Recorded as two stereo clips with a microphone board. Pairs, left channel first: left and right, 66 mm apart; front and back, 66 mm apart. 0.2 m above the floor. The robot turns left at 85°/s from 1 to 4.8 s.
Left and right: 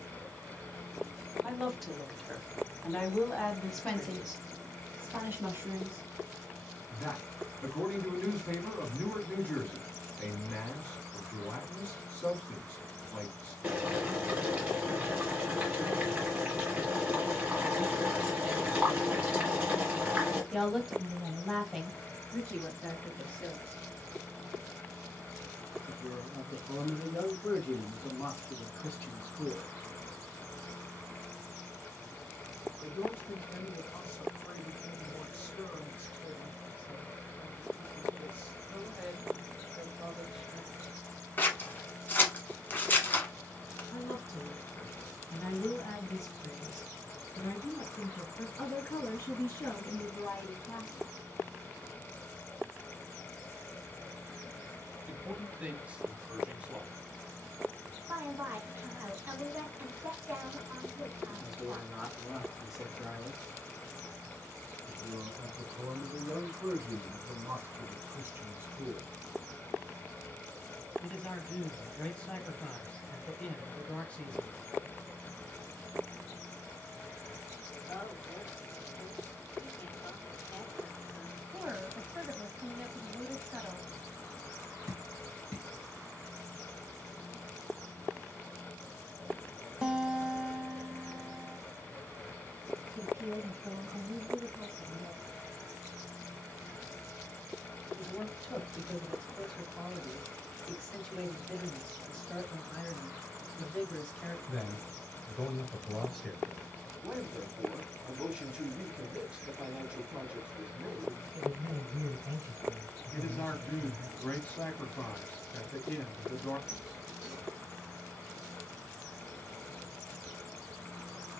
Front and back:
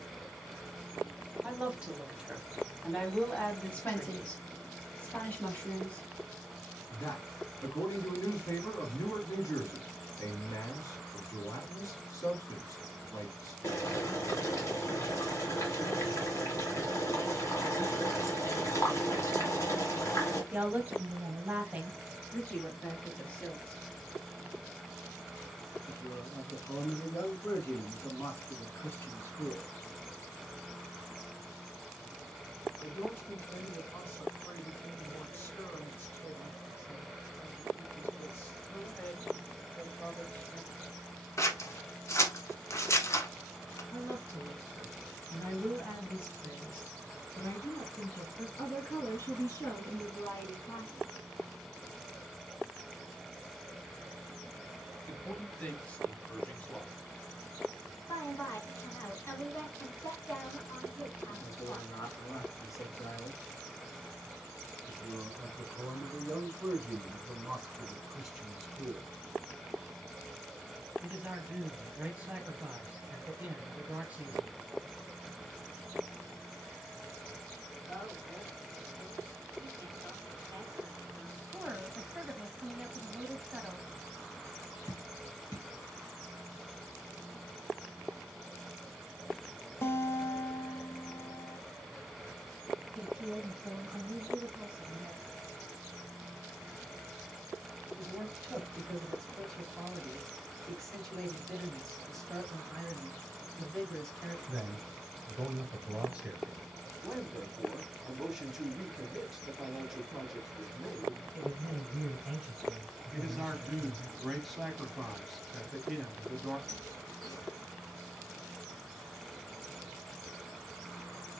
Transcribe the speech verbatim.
I love to look at her. And I will add the spices. Spanish mushrooms. That, according to a newspaper of Newark, New Jersey, a mass of gelatinous substance like they all looked at me and were laughing. Richie went back to the silks. You're at the home of the young virgins, the master of Christian school. They don't think any of us are afraid of any more experiments, Teddy. Go ahead, grandfather. I love to look at her, and I will add this phrase, but I do not think that other colors should be shown in the variety classes. Important dates in Pershing's life. By and by, come out, and we went and sat down on his house. Not what, he said dryly. You are at the home of the young virgins, the master of Christian school. It is our due, great sacrifice, at the end of the dark season. Horror, a servant was coming up with a loaded shuttle. The work took because of its fertile qualities, the accentuated bitterness, the startling irony, the vigorous character. Then, going up a broad staircase. When, therefore, a motion to recommit the financial project was made, it is many years anxiously. It is our due, great sacrifice at the end of the darkness.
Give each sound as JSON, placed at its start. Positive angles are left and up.
{"t": 1.4, "sound": "a woman speaking", "azimuth_deg": -150, "distance_m": 1.2}
{"t": 3.8, "sound": "a woman speaking", "azimuth_deg": 30, "distance_m": 1.4}
{"t": 6.9, "sound": "a man speaking", "azimuth_deg": 35, "distance_m": 2.5}
{"t": 13.6, "sound": "boiling", "azimuth_deg": -25, "distance_m": 2.0}
{"t": 20.5, "sound": "a woman speaking", "azimuth_deg": -170, "distance_m": 1.1}
{"t": 22.3, "sound": "a woman speaking", "azimuth_deg": 50, "distance_m": 1.5}
{"t": 25.9, "sound": "a man speaking", "azimuth_deg": 45, "distance_m": 1.6}
{"t": 32.8, "sound": "a woman speaking", "azimuth_deg": 40, "distance_m": 1.6}
{"t": 38.7, "sound": "a woman speaking", "azimuth_deg": -25, "distance_m": 1.0}
{"t": 41.4, "sound": "scissors", "azimuth_deg": 30, "distance_m": 0.8}
{"t": 43.9, "sound": "a woman speaking", "azimuth_deg": 50, "distance_m": 3.0}
{"t": 48.6, "sound": "a woman speaking", "azimuth_deg": 35, "distance_m": 2.0}
{"t": 55.1, "sound": "a man speaking", "azimuth_deg": -45, "distance_m": 1.1}
{"t": 58.1, "sound": "a woman speaking", "azimuth_deg": -35, "distance_m": 2.0}
{"t": 61.3, "sound": "a man speaking", "azimuth_deg": -10, "distance_m": 1.8}
{"t": 64.9, "sound": "a man speaking", "azimuth_deg": -95, "distance_m": 1.3}
{"t": 71.0, "sound": "a man speaking", "azimuth_deg": 135, "distance_m": 1.4}
{"t": 77.9, "sound": "a woman speaking", "azimuth_deg": 45, "distance_m": 2.5}
{"t": 81.5, "sound": "a woman speaking", "azimuth_deg": -135, "distance_m": 1.3}
{"t": 84.9, "sound": "dripping", "azimuth_deg": 20, "distance_m": 2.0}
{"t": 89.8, "sound": "a guitar", "azimuth_deg": -20, "distance_m": 0.6}
{"t": 93.0, "sound": "a woman speaking", "azimuth_deg": -95, "distance_m": 2.0}
{"t": 98.0, "sound": "a man speaking", "azimuth_deg": 75, "distance_m": 1.3}
{"t": 104.5, "sound": "a man speaking", "azimuth_deg": 175, "distance_m": 1.2}
{"t": 107.0, "sound": "a man speaking", "azimuth_deg": -110, "distance_m": 1.0}
{"t": 111.3, "sound": "a man speaking", "azimuth_deg": -90, "distance_m": 1.9}
{"t": 113.1, "sound": "a man speaking", "azimuth_deg": 90, "distance_m": 1.2}
{"t": 116.7, "sound": "a squeak", "azimuth_deg": -10, "distance_m": 1.7}